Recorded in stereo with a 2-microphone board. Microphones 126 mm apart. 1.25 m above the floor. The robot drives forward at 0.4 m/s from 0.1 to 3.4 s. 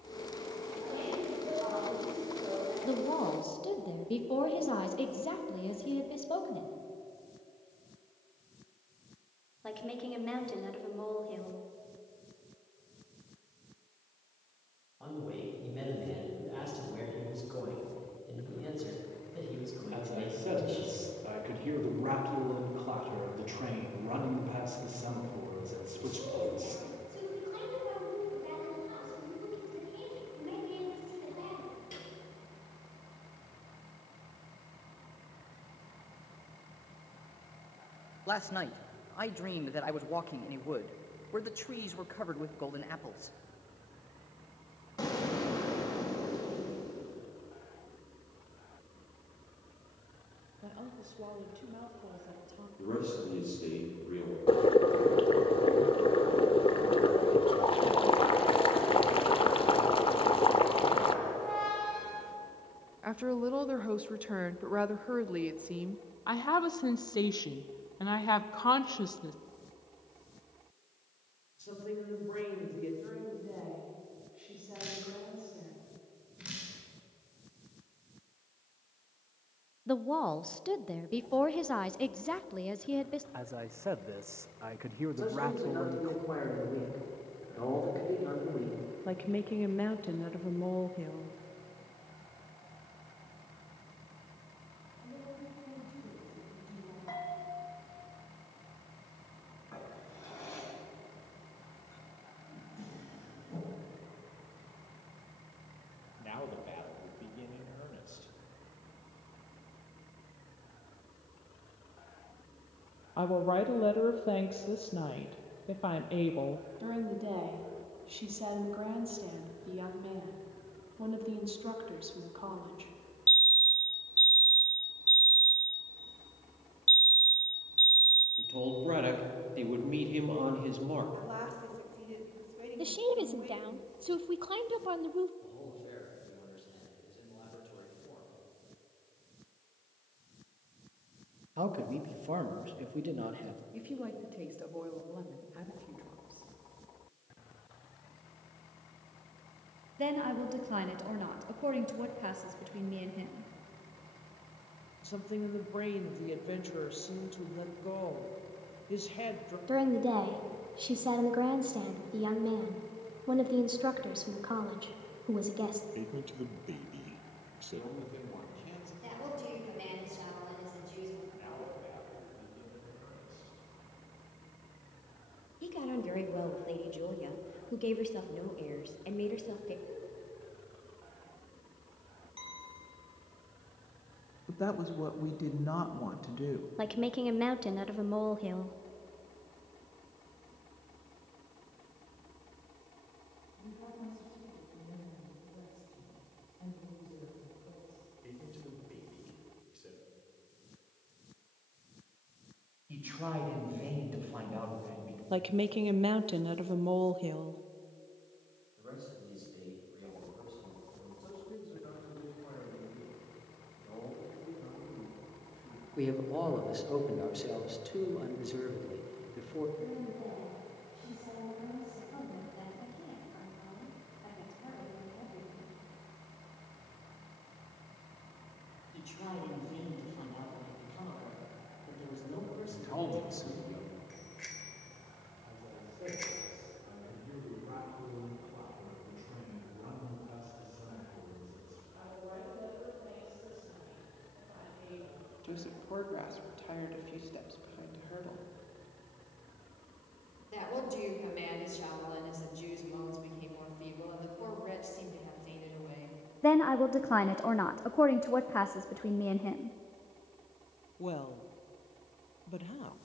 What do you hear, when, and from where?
0.8 s a woman speaking: 30° right (ahead or behind), 6 m; by 2.7 s 35° right (ahead or behind), 5.5 m
2.8 s a woman speaking: 50° left (ahead or behind), 1.9 m; by 6.7 s 45° left (ahead or behind), 2 m
9.6 s a woman speaking: 5° left (ahead or behind), 3 m
15.0 s a man speaking: centre (ahead or behind), 9 m
19.9 s a man speaking: 85° right, 4 m
26.0 s a woman speaking: 85° right, 9.5 m
31.9 s a piano: 85° left, 5 m
38.3 s a man speaking: 20° left (ahead or behind), 0.7 m
45.0 s an explosion: 30° left (ahead or behind), 2.5 m
50.6 s a woman speaking: 75° right (ahead or behind), 1.9 m
52.8 s a man speaking: 85° left, 3 m
54.5 s boiling: 45° left (ahead or behind), 1.1 m
61.2 s a squeak: 5° left (ahead or behind), 7 m
63.0 s a woman speaking: 10° right (ahead or behind), 0.7 m
66.3 s a woman speaking: 30° left (ahead or behind), 0.7 m
71.6 s a woman speaking: 70° left (ahead or behind), 4 m
73.0 s a woman speaking: 10° right (ahead or behind), 4 m
74.8 s dripping: 10° right (ahead or behind), 5 m
79.9 s a woman speaking: 5° left (ahead or behind), 0.5 m
83.3 s a man speaking: 20° right (ahead or behind), 0.6 m
85.2 s a man speaking: 25° left (ahead or behind), 4 m
89.0 s a woman speaking: 15° left (ahead or behind), 0.7 m
95.0 s a woman speaking: 10° left (ahead or behind), 8 m
97.1 s a bell: 25° left (ahead or behind), 2.5 m
99.7 s a drawer: 25° left (ahead or behind), 9 m
106.2 s a man speaking: 75° left (ahead or behind), 1.3 m
113.2 s a woman speaking: 50° left (ahead or behind), 0.7 m
116.8 s a woman speaking: 50° right (ahead or behind), 2.5 m
123.3 s a fire alarm: 60° left (ahead or behind), 2.5 m
128.4 s a man speaking: 85° right, 2.5 m
131.1 s a woman speaking: 55° right (ahead or behind), 3 m
132.8 s a woman speaking: 45° right (ahead or behind), 0.6 m
135.4 s a man speaking: 45° left (ahead or behind), 5 m
141.6 s a man speaking: 85° right, 1.3 m
143.7 s a woman speaking: 10° right (ahead or behind), 2 m
150.0 s a woman speaking: 75° right (ahead or behind), 1.2 m
155.0 s a woman speaking: 50° left (ahead or behind), 1.3 m
159.7 s a woman speaking: 40° right (ahead or behind), 1.6 m
165.9 s a man speaking: 55° right (ahead or behind), 0.9 m
167.7 s a man speaking: 55° left (ahead or behind), 3 m
169.0 s a woman speaking: 70° right (ahead or behind), 7.5 m
171.3 s a man speaking: 85° left, 8 m
175.6 s a woman speaking: 75° left (ahead or behind), 1.7 m
179.8 s a giggle: 65° left (ahead or behind), 4 m
182.4 s a clink: 45° right (ahead or behind), 3 m
184.5 s a woman speaking: 25° left (ahead or behind), 0.9 m
186.8 s a woman speaking: 5° right (ahead or behind), 0.7 m
193.6 s a woman speaking: 85° left, 5.5 m
198.2 s a man speaking: 5° right (ahead or behind), 4 m
202.9 s a man speaking: 15° right (ahead or behind), 5 m
205.3 s a woman speaking: 50° right (ahead or behind), 0.7 m
208.8 s a man speaking: 35° right (ahead or behind), 7.5 m
211.2 s a man speaking: 40° left (ahead or behind), 7 m
216.0 s a man speaking: centre (ahead or behind), 2.5 m
219.8 s a woman speaking: 90° right, 9 m
222.1 s a woman speaking: 35° left (ahead or behind), 3.5 m
228.9 s a man speaking: 60° left (ahead or behind), 5 m
232.7 s a man speaking: 25° left (ahead or behind), 2.5 m
234.1 s a bicycle bell: centre (ahead or behind), 3.5 m
235.4 s a man speaking: 75° right (ahead or behind), 4 m
241.9 s a woman speaking: 65° right (ahead or behind), 7 m
245.4 s a woman speaking: 50° left (ahead or behind), 2.5 m
250.5 s a woman speaking: 65° left (ahead or behind), 4 m
256.4 s a woman speaking: 20° left (ahead or behind), 0.5 m
261.0 s a woman speaking: 60° left (ahead or behind), 0.8 m